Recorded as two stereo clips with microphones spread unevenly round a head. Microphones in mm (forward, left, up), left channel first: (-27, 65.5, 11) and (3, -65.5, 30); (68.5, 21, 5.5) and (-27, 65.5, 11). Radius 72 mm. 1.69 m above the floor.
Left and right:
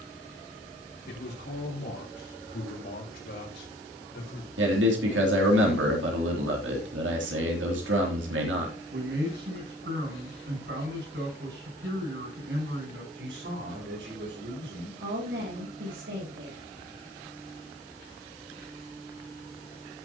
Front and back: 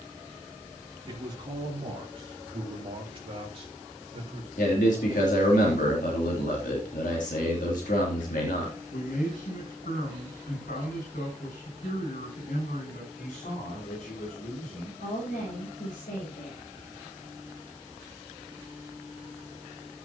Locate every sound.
1.1 s a man speaking: 110° left, 3 m; by 4.5 s 125° left, 5 m
4.6 s a man speaking: 70° right, 3 m
8.9 s a man speaking: 60° right, 7.5 m
13.1 s a man speaking: 70° right, 8 m
15.0 s a woman speaking: 70° right, 7 m